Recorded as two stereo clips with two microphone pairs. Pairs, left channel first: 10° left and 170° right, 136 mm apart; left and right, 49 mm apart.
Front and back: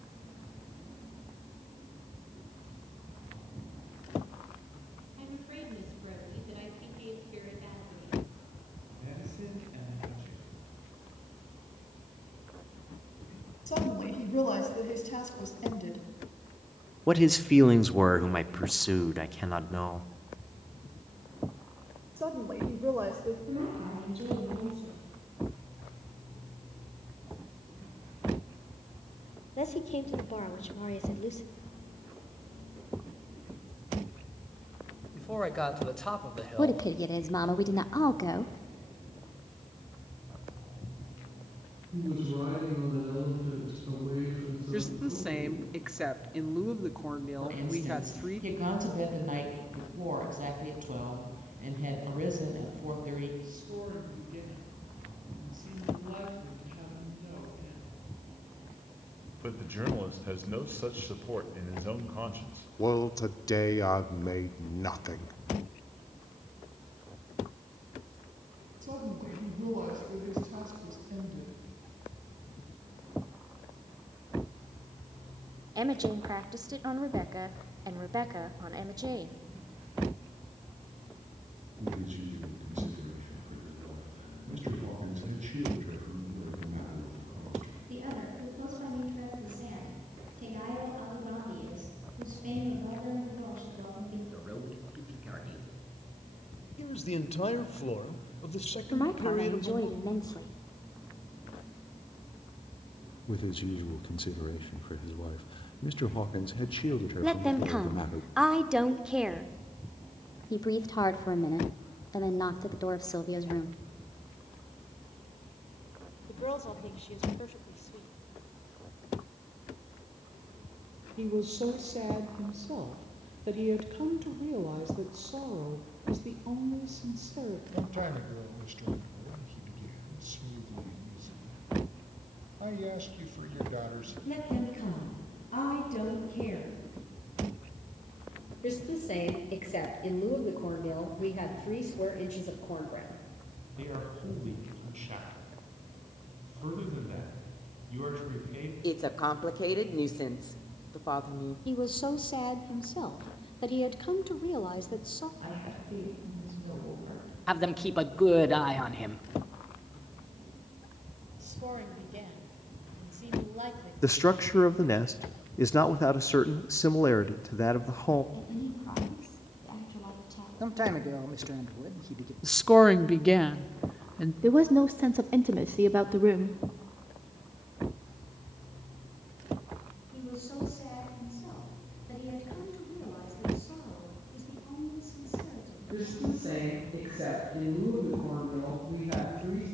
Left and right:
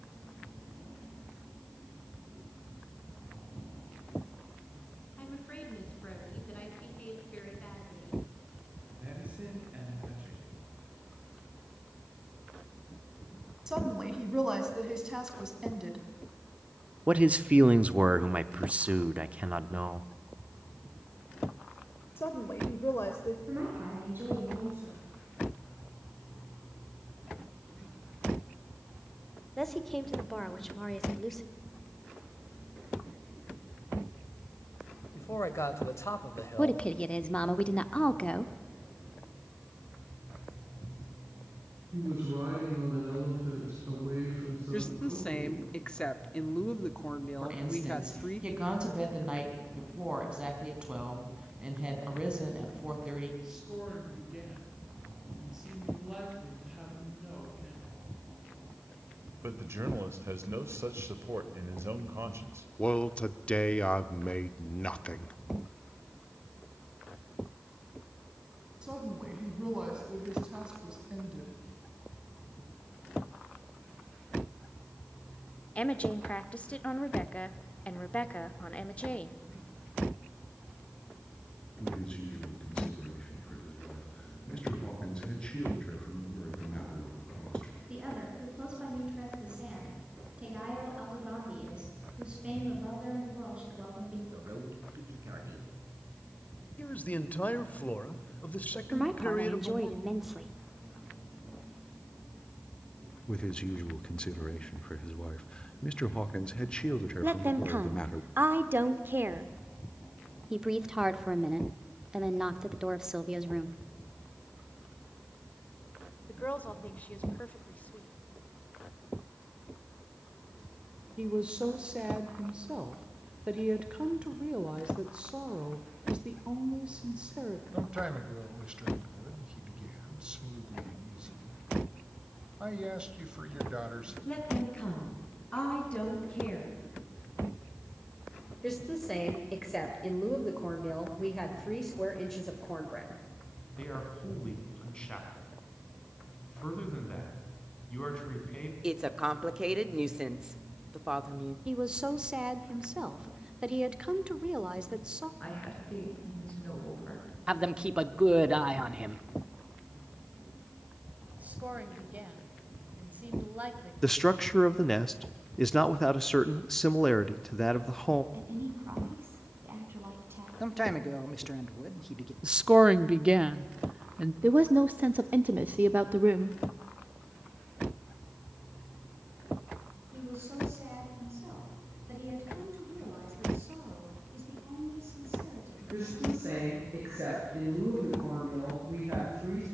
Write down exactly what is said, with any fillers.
I'm afraid, Miss Brodie, that I've behaved very badly. Medicine and magic. Suddenly, he realized that his task was ended. What his feelings were whom I pursued, I cannot know. Suddenly, he realized that for my part, I enjoyed the adventure. Thus he came to the bar which Marius had loosened. Before I got to the top of the hill... What a pity it is, Mama, we did not all go. He was riding on an elephant away from... Just the same, except in lieu of the cornmeal, we had three... He had gone to bed the night before, exactly at twelve, and had arisen at four thirty. Scored again. It seems likely to have no end. But the journalist has no such support in his own conscience. Well, today I've made nothing. Suddenly, he realized that his task was ended. Emma Jane practiced it on Rebecca, and Rebecca on Emma Jane. With his usual consideration for his wife, Mister Hawkins had shielded her from the broken apple of the cost. The other, who close by new treads the sand, Tegaio Aphrodite is, whose fame of butter and flesh has often been the road to Picardy. Here is the entire flora of the second for my part, I enjoyed it immensely. With his usual consideration for his wife, Mister Hawkins had shielded her Let from them the come. The matter. I don't care. He breathed hard for a minute, and then knocked at the door of Silvio's room. The girls all think she is perfectly sweet. He was so sad himself that he had come to realize that sorrow is the only sincerity. Some time ago, Mister Edward, he began, smoothly and easily. I asked you for your daughter's... Let them come. I don't care. Just the same, except in lieu of the cornmeal, we had three square inches of cornbread. They are wholly unshackled. Further than that, you are to repay... It's a complicated nuisance, the father knew. He was so sad himself that he had come to realize that so... I had faith in his noble heart. Have them keep a good eye on him. Scoring began. It seemed likely... The structure of the nest is not without a certain similarity to that of the home. Any progress? The afterlife attack? Some time ago, Mister Underwood, he began... The scoring began, and there was no sense of intimacy about the room. He was so sad himself that he had come to realize that sorrow is the only sincerity. Just the same, except in lieu of the cornmeal, we had three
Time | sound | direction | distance
5.2 | a woman speaking | 150° left | 5 m
8.9 | a man speaking | 145° right | 9.5 m
13.7 | a woman speaking | 15° right | 4 m
17.1 | a man speaking | 80° right | 0.9 m
22.2 | a woman speaking | 115° left | 1.8 m
23.5 | a woman speaking | 130° right | 7 m
29.6 | a woman speaking | 5° left | 1.7 m
35.1 | a man speaking | 95° left | 1.9 m
36.6 | a woman speaking | 45° left | 1.1 m
41.9 | a woman speaking | 120° right | 6.5 m
44.7 | a woman speaking | 110° left | 1.0 m
47.4 | a woman speaking | 160° right | 5 m
53.4 | a woman speaking | 170° right | 9 m
59.4 | a man speaking | 100° right | 2 m
62.8 | a man speaking | 45° left | 0.9 m
68.8 | a woman speaking | 160° right | 4 m
75.8 | a woman speaking | 140° left | 1.1 m
81.8 | a man speaking | 160° left | 7.5 m
87.9 | a woman speaking | 160° right | 7 m
94.3 | a man speaking | 90° right | 5.5 m
96.8 | a man speaking | 35° left | 1.6 m
98.9 | a woman speaking | 10° right | 1.3 m
103.3 | a man speaking | 30° left | 1.3 m
107.2 | a woman speaking | 85° right | 1.2 m
110.5 | a woman speaking | 25° right | 1.2 m
116.3 | a woman speaking | 35° left | 1.6 m
121.2 | a woman speaking | 150° right | 1.4 m
127.7 | a man speaking | 160° right | 2.5 m
134.2 | a woman speaking | 30° left | 4 m
138.6 | a woman speaking | 5° left | 2.0 m
143.8 | a man speaking | 160° left | 4.5 m
148.8 | a woman speaking | 25° right | 1.2 m
151.7 | a woman speaking | 25° right | 1.4 m
155.4 | a woman speaking | 155° left | 8.5 m
157.5 | a man speaking | 75° right | 1.0 m
161.4 | a woman speaking | 145° right | 2.5 m
164.0 | a man speaking | 15° left | 0.7 m
168.3 | a woman speaking | 50° right | 4 m
170.6 | a man speaking | 175° left | 1.1 m
172.4 | a woman speaking | 65° right | 0.7 m
174.4 | a woman speaking | 100° right | 0.8 m
180.1 | a woman speaking | 65° right | 8.5 m
185.9 | a woman speaking | 115° right | 9.5 m